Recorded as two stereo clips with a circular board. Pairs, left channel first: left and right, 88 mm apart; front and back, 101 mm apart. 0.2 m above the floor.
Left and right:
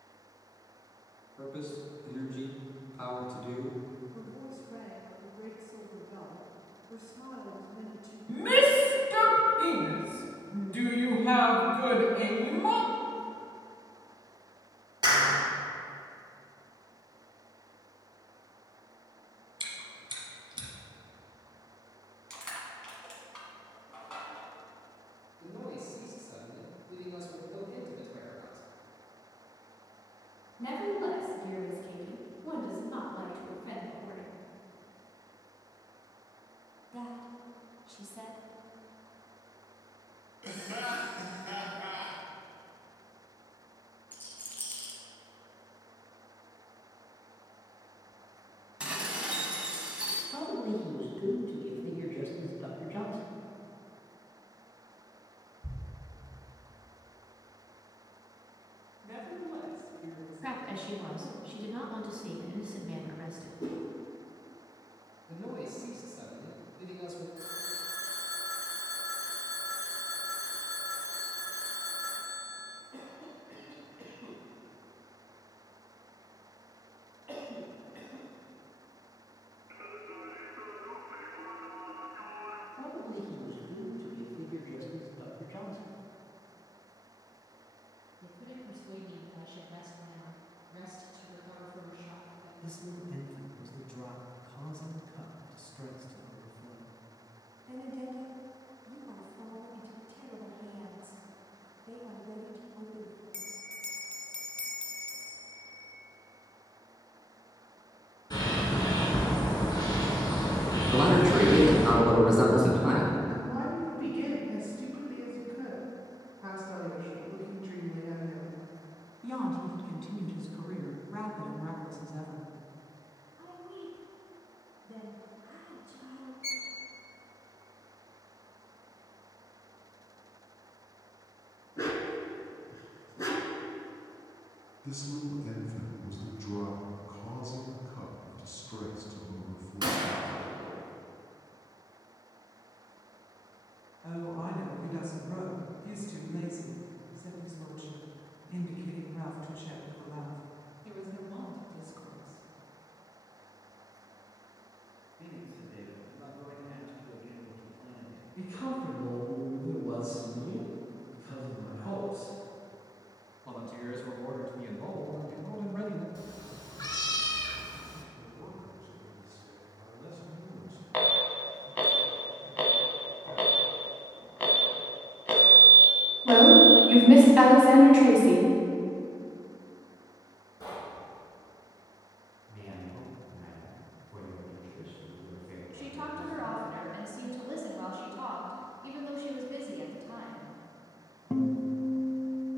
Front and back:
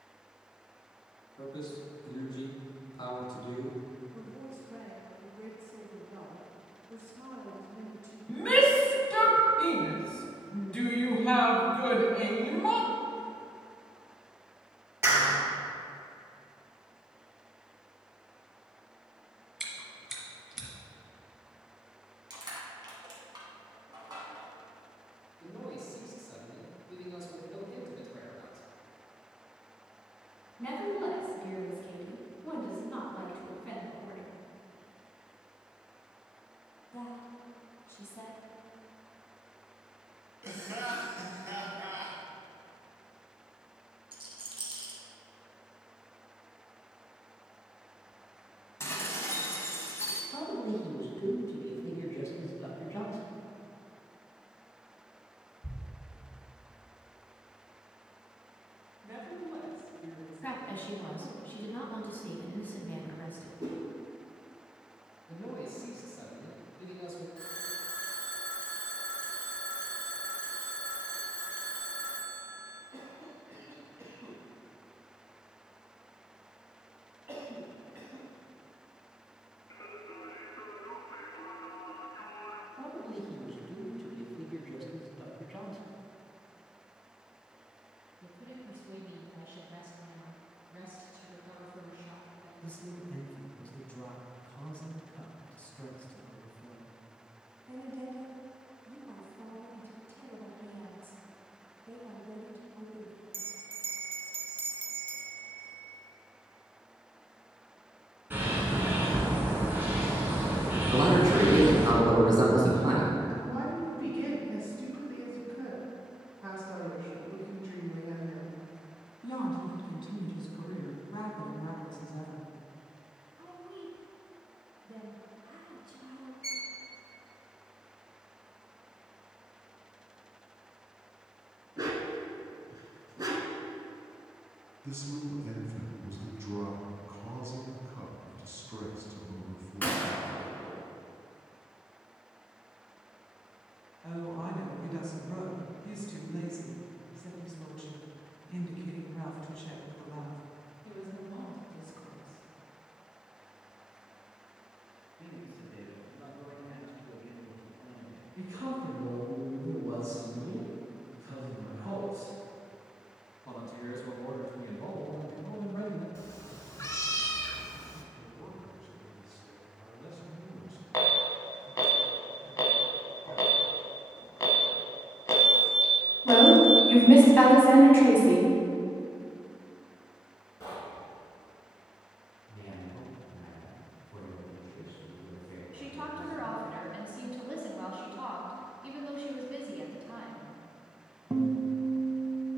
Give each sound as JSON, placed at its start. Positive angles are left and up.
{"t": 1.4, "sound": "a man speaking", "azimuth_deg": 15, "distance_m": 1.8}
{"t": 4.1, "sound": "a woman speaking", "azimuth_deg": 125, "distance_m": 2.0}
{"t": 8.3, "sound": "a shout", "azimuth_deg": 65, "distance_m": 1.0}
{"t": 15.0, "sound": "a clap", "azimuth_deg": -125, "distance_m": 2.5}
{"t": 19.6, "sound": "chewing", "azimuth_deg": -95, "distance_m": 1.5}
{"t": 22.3, "sound": "crushing", "azimuth_deg": 170, "distance_m": 1.6}
{"t": 25.4, "sound": "a man speaking", "azimuth_deg": -90, "distance_m": 1.4}
{"t": 30.6, "sound": "a woman speaking", "azimuth_deg": 75, "distance_m": 1.9}
{"t": 36.9, "sound": "a woman speaking", "azimuth_deg": -5, "distance_m": 1.1}
{"t": 40.4, "sound": "laughter", "azimuth_deg": -135, "distance_m": 1.4}
{"t": 44.1, "sound": "a rattle", "azimuth_deg": 155, "distance_m": 1.3}
{"t": 48.8, "sound": "dishes clattering", "azimuth_deg": -25, "distance_m": 0.8}
{"t": 50.3, "sound": "a man speaking", "azimuth_deg": 40, "distance_m": 1.6}
{"t": 55.6, "sound": "a thud", "azimuth_deg": 10, "distance_m": 1.6}
{"t": 59.0, "sound": "a woman speaking", "azimuth_deg": -130, "distance_m": 1.6}
{"t": 60.4, "sound": "a woman speaking", "azimuth_deg": -35, "distance_m": 1.0}
{"t": 63.6, "sound": "a whoosh", "azimuth_deg": 130, "distance_m": 2.5}
{"t": 65.3, "sound": "a man speaking", "azimuth_deg": -25, "distance_m": 1.2}
{"t": 67.4, "sound": "a phone ringing", "azimuth_deg": -75, "distance_m": 1.1}
{"t": 72.9, "sound": "a cough", "azimuth_deg": -135, "distance_m": 1.5}
{"t": 79.7, "sound": "singing", "azimuth_deg": -40, "distance_m": 0.8}
{"t": 82.8, "sound": "a man speaking", "azimuth_deg": 90, "distance_m": 1.2}
{"t": 88.2, "sound": "a woman speaking", "azimuth_deg": -115, "distance_m": 1.9}
{"t": 92.6, "sound": "a man speaking", "azimuth_deg": 40, "distance_m": 1.0}
{"t": 97.7, "sound": "a woman speaking", "azimuth_deg": -135, "distance_m": 1.3}
{"t": 103.3, "sound": "a bell", "azimuth_deg": 170, "distance_m": 0.5}
{"t": 108.3, "sound": "a bird", "azimuth_deg": 115, "distance_m": 1.3}
{"t": 110.9, "sound": "a man speaking", "azimuth_deg": -170, "distance_m": 1.5}
{"t": 113.3, "sound": "a woman speaking", "azimuth_deg": -160, "distance_m": 1.8}
{"t": 119.2, "sound": "a woman speaking", "azimuth_deg": 10, "distance_m": 1.5}
{"t": 123.4, "sound": "a woman speaking", "azimuth_deg": -150, "distance_m": 2.0}
{"t": 126.4, "sound": "a violin", "azimuth_deg": -140, "distance_m": 0.6}
{"t": 131.8, "sound": "a dog barking", "azimuth_deg": 135, "distance_m": 1.0}
{"t": 134.8, "sound": "a man speaking", "azimuth_deg": 125, "distance_m": 1.4}
{"t": 139.8, "sound": "a gunshot", "azimuth_deg": -70, "distance_m": 1.0}
{"t": 144.0, "sound": "a woman speaking", "azimuth_deg": 70, "distance_m": 1.5}
{"t": 150.8, "sound": "a woman speaking", "azimuth_deg": -5, "distance_m": 2.0}
{"t": 155.2, "sound": "a man speaking", "azimuth_deg": -125, "distance_m": 1.3}
{"t": 158.3, "sound": "a man speaking", "azimuth_deg": 135, "distance_m": 2.5}
{"t": 163.4, "sound": "a man speaking", "azimuth_deg": 20, "distance_m": 1.3}
{"t": 166.2, "sound": "a cat meowing", "azimuth_deg": 55, "distance_m": 0.7}
{"t": 168.1, "sound": "a man speaking", "azimuth_deg": -95, "distance_m": 1.1}
{"t": 170.9, "sound": "an alarm", "azimuth_deg": 35, "distance_m": 0.8}
{"t": 176.2, "sound": "a woman speaking", "azimuth_deg": -30, "distance_m": 1.7}
{"t": 180.6, "sound": "knocking", "azimuth_deg": 50, "distance_m": 2.0}
{"t": 182.5, "sound": "a man speaking", "azimuth_deg": -20, "distance_m": 1.6}
{"t": 185.7, "sound": "a woman speaking", "azimuth_deg": -115, "distance_m": 1.3}
{"t": 191.3, "sound": "a guitar", "azimuth_deg": 150, "distance_m": 0.6}